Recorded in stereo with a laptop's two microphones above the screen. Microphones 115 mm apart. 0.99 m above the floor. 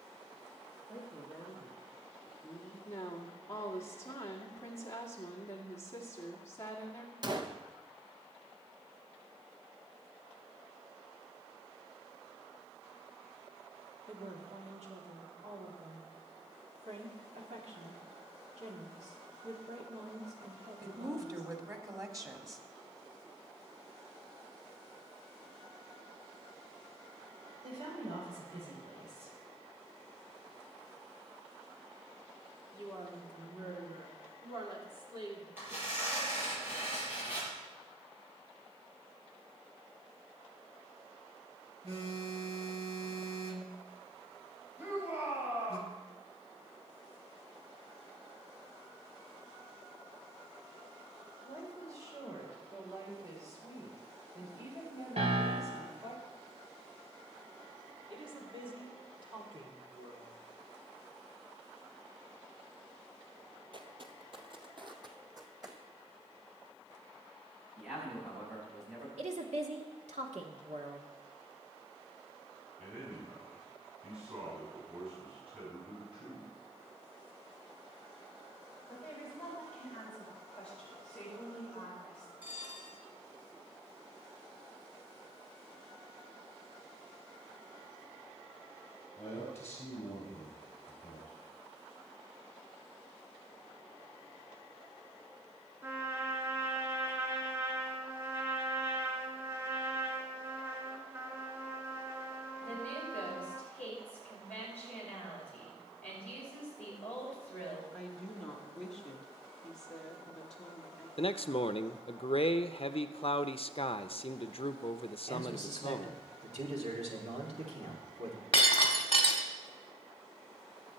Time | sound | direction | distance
0.8 | a woman speaking | centre (ahead or behind) | 2.5 m
2.9 | a woman speaking | 25° left (ahead or behind) | 2 m
7.2 | a gunshot | 40° right (ahead or behind) | 0.9 m
14.1 | a woman speaking | 75° right (ahead or behind) | 3 m
20.8 | a woman speaking | 30° right (ahead or behind) | 2.0 m
27.6 | a woman speaking | 70° right (ahead or behind) | 3.5 m
32.7 | a woman speaking | 40° right (ahead or behind) | 3 m
35.6 | tearing paper | 20° right (ahead or behind) | 6 m
41.8 | a phone buzzing | 60° right (ahead or behind) | 2.0 m
44.8 | a shout | 20° right (ahead or behind) | 5.5 m
51.4 | a woman speaking | 30° right (ahead or behind) | 3.5 m
55.2 | a piano | 65° right (ahead or behind) | 2.5 m
58.1 | a woman speaking | 45° right (ahead or behind) | 2.5 m
63.7 | footsteps | 45° right (ahead or behind) | 1.4 m
67.8 | a man speaking | centre (ahead or behind) | 6 m
69.2 | a woman speaking | 75° right (ahead or behind) | 1.7 m
72.8 | a man speaking | 55° right (ahead or behind) | 6 m
78.9 | a woman speaking | 10° left (ahead or behind) | 5 m
82.4 | a bell | 15° right (ahead or behind) | 2 m
89.2 | a man speaking | 25° left (ahead or behind) | 5.5 m
95.8 | a trumpet | 30° right (ahead or behind) | 3 m
102.6 | a woman speaking | 15° left (ahead or behind) | 5 m
107.9 | a woman speaking | 5° left (ahead or behind) | 2.0 m
111.2 | a man speaking | 55° left (ahead or behind) | 0.6 m
115.3 | a man speaking | 75° right (ahead or behind) | 2.5 m
118.5 | breaking glass | 55° left (ahead or behind) | 1.7 m